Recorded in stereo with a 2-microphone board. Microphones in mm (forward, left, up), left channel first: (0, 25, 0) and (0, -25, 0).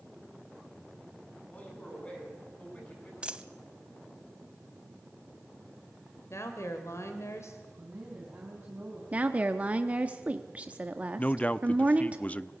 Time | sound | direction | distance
1.5 | a man speaking | 25° left (ahead or behind) | 7.5 m
3.2 | a dropped coin | 20° right (ahead or behind) | 0.9 m
6.3 | a woman speaking | 70° left (ahead or behind) | 2.5 m
7.8 | a woman speaking | 25° right (ahead or behind) | 4 m
9.1 | a woman speaking | 25° right (ahead or behind) | 0.8 m
11.2 | a man speaking | 30° left (ahead or behind) | 0.5 m